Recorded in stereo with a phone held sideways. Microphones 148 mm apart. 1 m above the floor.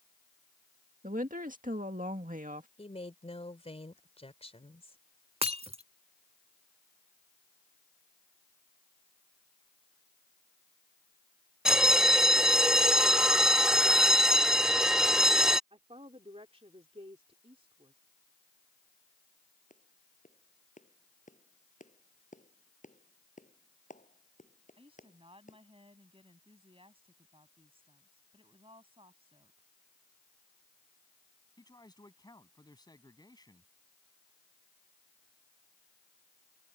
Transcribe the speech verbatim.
The winter is still a long way off. He made no vain objections. I followed the direction of his gaze to eastward. I used to nod my head and get enthusiastic about these stunts, but it was all soft soap. He tries to account for their segregation.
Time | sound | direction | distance
1.0 | a woman speaking | 65° right (ahead or behind) | ?
2.8 | a woman speaking | 40° left (ahead or behind) | ?
5.4 | breaking glass | 45° right (ahead or behind) | ?
11.7 | a bell | 5° right (ahead or behind) | ?
15.7 | a woman speaking | 45° right (ahead or behind) | ?
19.7 | a clap | 55° left (ahead or behind) | ?
24.8 | a woman speaking | 40° right (ahead or behind) | ?
31.6 | a man speaking | 25° left (ahead or behind) | ?